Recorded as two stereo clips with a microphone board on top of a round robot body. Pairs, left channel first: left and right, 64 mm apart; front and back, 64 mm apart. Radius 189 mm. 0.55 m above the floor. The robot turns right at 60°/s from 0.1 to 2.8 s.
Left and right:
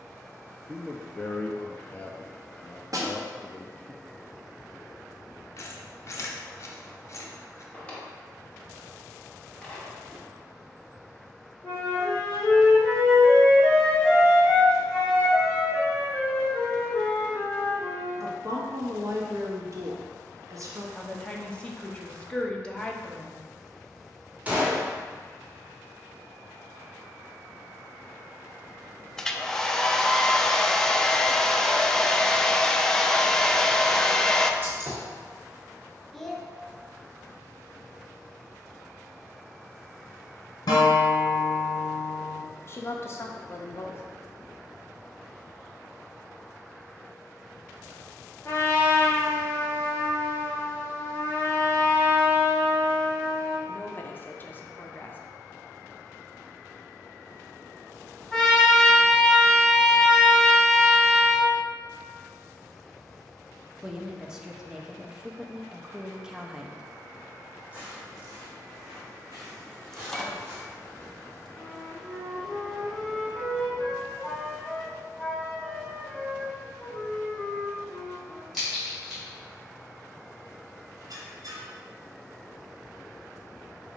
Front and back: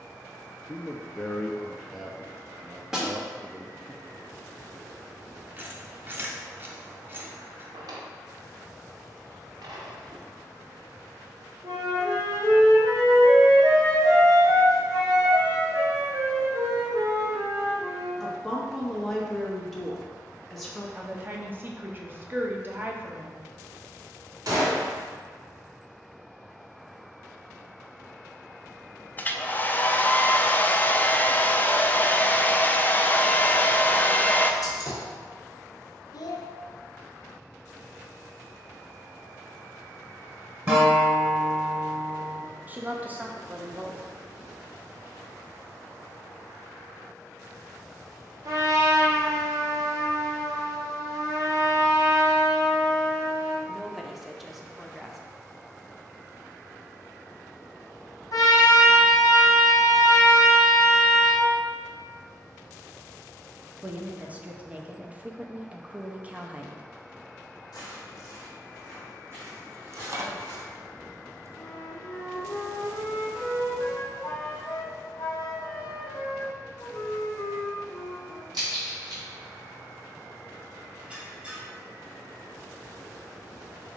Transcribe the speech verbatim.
She looked very unhappy, and I thought I would kill her. A bump on the library door, as felt how the hide-and-seek creature scurried to hide from him. She'd love to stop it for them both. Nobody, said Joseph Poorgrass. William had been stripped naked and frequently and cruelly cowhided.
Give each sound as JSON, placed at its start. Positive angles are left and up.
{"t": 0.7, "sound": "a man speaking", "azimuth_deg": 20, "distance_m": 0.6}
{"t": 2.9, "sound": "a snare drum", "azimuth_deg": -100, "distance_m": 1.4}
{"t": 5.6, "sound": "a squeak", "azimuth_deg": 125, "distance_m": 0.8}
{"t": 7.7, "sound": "a drawer", "azimuth_deg": 165, "distance_m": 0.7}
{"t": 11.6, "sound": "a flute", "azimuth_deg": 165, "distance_m": 1.6}
{"t": 18.2, "sound": "a woman speaking", "azimuth_deg": -85, "distance_m": 1.1}
{"t": 20.9, "sound": "a woman speaking", "azimuth_deg": 150, "distance_m": 0.9}
{"t": 24.5, "sound": "a gunshot", "azimuth_deg": -155, "distance_m": 1.3}
{"t": 29.2, "sound": "a hair dryer", "azimuth_deg": 20, "distance_m": 0.6}
{"t": 34.6, "sound": "a gunshot", "azimuth_deg": -35, "distance_m": 0.5}
{"t": 36.1, "sound": "a child speaking", "azimuth_deg": 5, "distance_m": 0.8}
{"t": 40.7, "sound": "a guitar", "azimuth_deg": 115, "distance_m": 0.9}
{"t": 42.7, "sound": "a woman speaking", "azimuth_deg": 125, "distance_m": 0.8}
{"t": 48.5, "sound": "a trumpet", "azimuth_deg": 150, "distance_m": 1.1}
{"t": 53.7, "sound": "a woman speaking", "azimuth_deg": 95, "distance_m": 0.8}
{"t": 58.3, "sound": "a trumpet", "azimuth_deg": 0, "distance_m": 1.4}
{"t": 63.8, "sound": "a woman speaking", "azimuth_deg": -155, "distance_m": 0.8}
{"t": 67.7, "sound": "footsteps", "azimuth_deg": -20, "distance_m": 1.1}
{"t": 69.9, "sound": "a microwave", "azimuth_deg": 170, "distance_m": 1.0}
{"t": 71.6, "sound": "a flute", "azimuth_deg": 15, "distance_m": 1.4}
{"t": 78.5, "sound": "a crack", "azimuth_deg": 180, "distance_m": 2.0}
{"t": 81.0, "sound": "a squeak", "azimuth_deg": -105, "distance_m": 1.4}